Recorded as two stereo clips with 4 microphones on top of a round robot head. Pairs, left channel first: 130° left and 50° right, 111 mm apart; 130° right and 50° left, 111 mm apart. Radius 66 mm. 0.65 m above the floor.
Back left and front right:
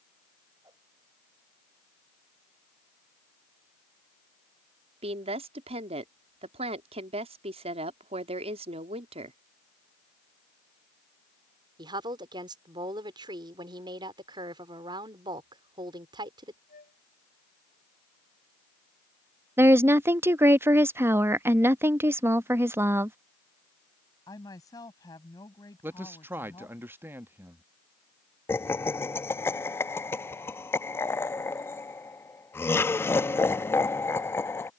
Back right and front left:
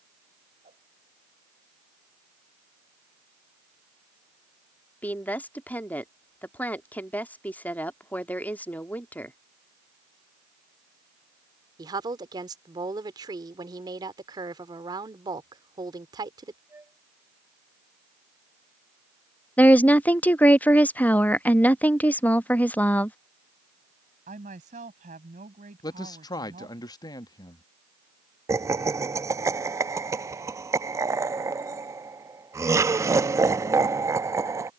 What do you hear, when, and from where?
0.6 s a whoosh: 15° left
5.0 s a woman speaking: 55° right
11.8 s a woman speaking: straight ahead
16.7 s a flute: 120° left
19.6 s a woman speaking: 75° right
24.3 s a woman speaking: 70° left
25.8 s a man speaking: 110° right
28.5 s laughter: 80° left